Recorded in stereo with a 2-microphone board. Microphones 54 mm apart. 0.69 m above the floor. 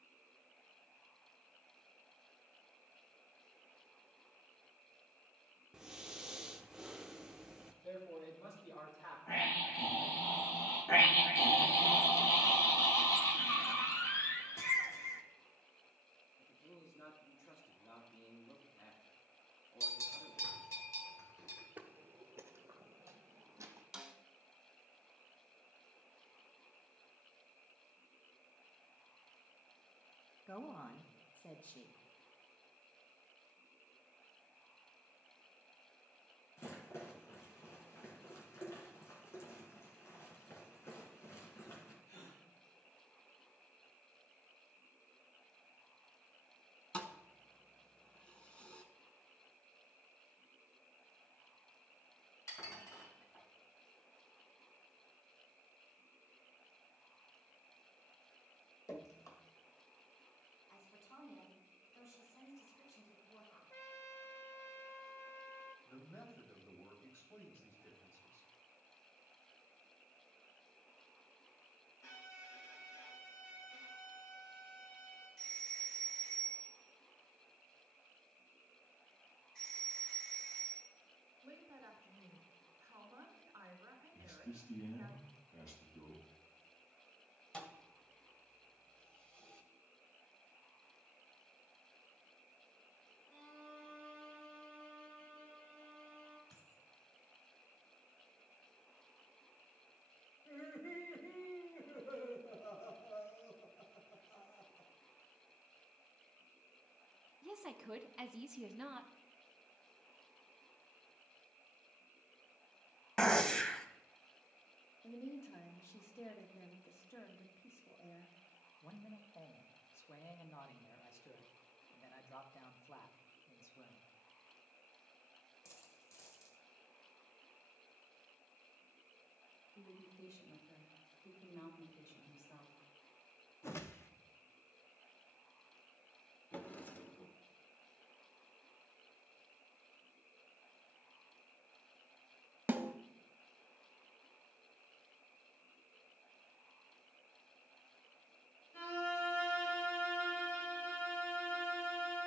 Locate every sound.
5.7 s breathing: 10° right (ahead or behind), 0.6 m
7.8 s a man speaking: 75° left (ahead or behind), 4.5 m
9.3 s a scream: 75° left (ahead or behind), 4.5 m
10.9 s a scream: 65° left (ahead or behind), 1.5 m
16.4 s a man speaking: 50° left (ahead or behind), 1.4 m
19.8 s a bell: 65° left (ahead or behind), 2 m
21.8 s footsteps: 30° right (ahead or behind), 0.8 m; by 23.8 s 65° right (ahead or behind), 1.7 m
23.9 s a snare drum: 15° right (ahead or behind), 0.8 m
30.5 s a woman speaking: 30° left (ahead or behind), 0.7 m
36.6 s a rattle: 55° left (ahead or behind), 2.5 m
42.1 s a gasp: 70° left (ahead or behind), 5 m
46.9 s a thud: 20° left (ahead or behind), 1.0 m
52.5 s dishes clattering: 80° left, 3 m
58.9 s dripping: 85° left, 1.4 m
60.7 s a woman speaking: 75° left (ahead or behind), 4.5 m
63.7 s a trumpet: 55° left (ahead or behind), 0.7 m
65.8 s a man speaking: 55° left (ahead or behind), 4 m
72.0 s a violin: 70° left (ahead or behind), 4 m
75.4 s a doorbell: 15° left (ahead or behind), 1.6 m
81.4 s a woman speaking: 70° right (ahead or behind), 2 m
84.2 s a man speaking: 80° left, 4 m
87.5 s a thud: 15° left (ahead or behind), 1.3 m
93.3 s a violin: 15° left (ahead or behind), 1.9 m
96.5 s a dropped coin: 75° left (ahead or behind), 2.5 m
100.5 s laughter: 60° left (ahead or behind), 3 m
107.4 s a woman speaking: 10° right (ahead or behind), 0.7 m
113.2 s a gunshot: 15° left (ahead or behind), 0.7 m
115.0 s a woman speaking: 55° left (ahead or behind), 1.2 m
118.8 s a man speaking: 55° left (ahead or behind), 1.0 m
125.7 s a dropped coin: 75° left (ahead or behind), 1.5 m
129.8 s a woman speaking: 60° left (ahead or behind), 2.5 m
133.6 s a whoosh: 55° left (ahead or behind), 0.6 m
136.5 s a drawer: 35° left (ahead or behind), 0.6 m
142.7 s a snare drum: 35° right (ahead or behind), 0.6 m
148.7 s a violin: 55° left (ahead or behind), 4 m